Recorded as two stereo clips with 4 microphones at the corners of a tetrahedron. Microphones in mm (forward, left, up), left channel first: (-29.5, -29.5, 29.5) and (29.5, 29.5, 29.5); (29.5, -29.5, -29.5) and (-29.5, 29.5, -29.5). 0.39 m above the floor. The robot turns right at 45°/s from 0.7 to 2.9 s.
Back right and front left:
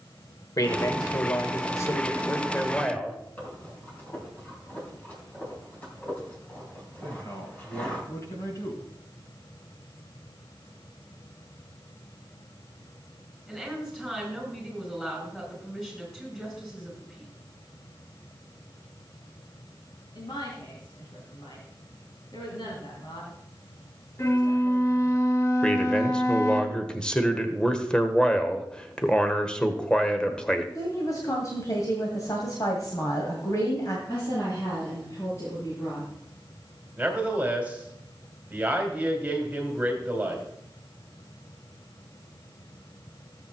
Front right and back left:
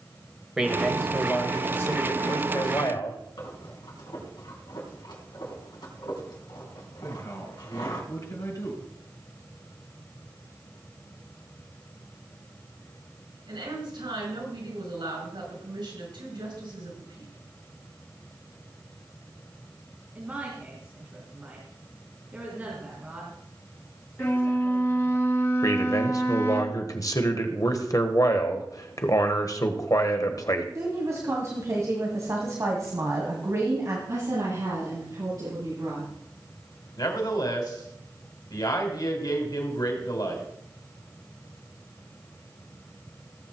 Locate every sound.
0.6 s a man speaking: 145° right, 1.6 m; by 3.2 s 45° right, 1.6 m
3.4 s breathing: 70° right, 4 m
7.0 s a man speaking: 90° right, 4 m
13.5 s a woman speaking: 135° left, 5 m
20.1 s a woman speaking: 155° right, 3.5 m
24.2 s a flute: 95° right, 1.1 m
25.6 s a man speaking: 60° right, 1.3 m
30.8 s a woman speaking: straight behind, 2 m
34.1 s a woman speaking: 175° left, 7.5 m
37.0 s a man speaking: 25° right, 3 m